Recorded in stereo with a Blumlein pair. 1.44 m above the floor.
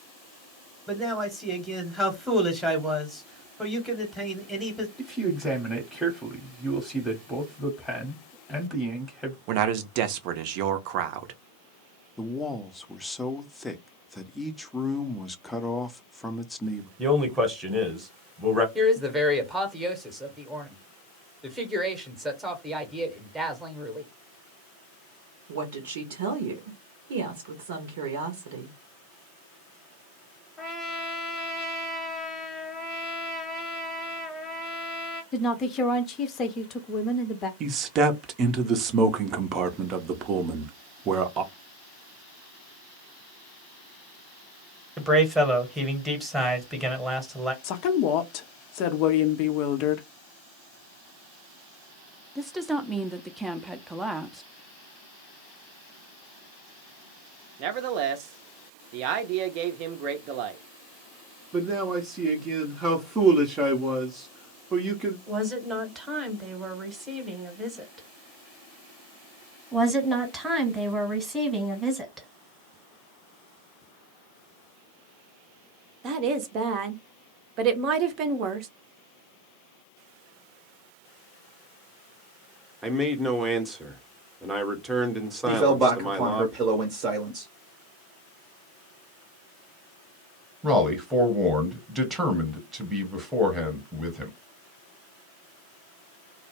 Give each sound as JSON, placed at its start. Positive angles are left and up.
{"t": 0.9, "sound": "a man speaking", "azimuth_deg": 0, "distance_m": 1.0}
{"t": 5.0, "sound": "a man speaking", "azimuth_deg": 5, "distance_m": 0.9}
{"t": 9.5, "sound": "a man speaking", "azimuth_deg": -45, "distance_m": 0.5}
{"t": 12.2, "sound": "a man speaking", "azimuth_deg": 5, "distance_m": 0.6}
{"t": 17.0, "sound": "a man speaking", "azimuth_deg": -15, "distance_m": 1.1}
{"t": 18.8, "sound": "a woman speaking", "azimuth_deg": -10, "distance_m": 0.9}
{"t": 25.5, "sound": "a woman speaking", "azimuth_deg": -55, "distance_m": 0.7}
{"t": 30.6, "sound": "a trumpet", "azimuth_deg": 5, "distance_m": 0.9}
{"t": 35.3, "sound": "a woman speaking", "azimuth_deg": 30, "distance_m": 0.6}
{"t": 37.6, "sound": "a man speaking", "azimuth_deg": -30, "distance_m": 0.6}
{"t": 45.0, "sound": "a man speaking", "azimuth_deg": -5, "distance_m": 1.0}
{"t": 47.6, "sound": "a woman speaking", "azimuth_deg": 40, "distance_m": 0.5}
{"t": 52.4, "sound": "a woman speaking", "azimuth_deg": -5, "distance_m": 0.5}
{"t": 57.6, "sound": "a man speaking", "azimuth_deg": -45, "distance_m": 0.6}
{"t": 61.5, "sound": "a man speaking", "azimuth_deg": -20, "distance_m": 0.6}
{"t": 65.3, "sound": "a woman speaking", "azimuth_deg": -15, "distance_m": 1.0}
{"t": 69.7, "sound": "a woman speaking", "azimuth_deg": -10, "distance_m": 1.2}
{"t": 76.0, "sound": "a woman speaking", "azimuth_deg": -35, "distance_m": 0.6}
{"t": 82.8, "sound": "a man speaking", "azimuth_deg": -10, "distance_m": 0.8}
{"t": 85.5, "sound": "a man speaking", "azimuth_deg": -30, "distance_m": 0.7}
{"t": 90.6, "sound": "a man speaking", "azimuth_deg": -10, "distance_m": 1.1}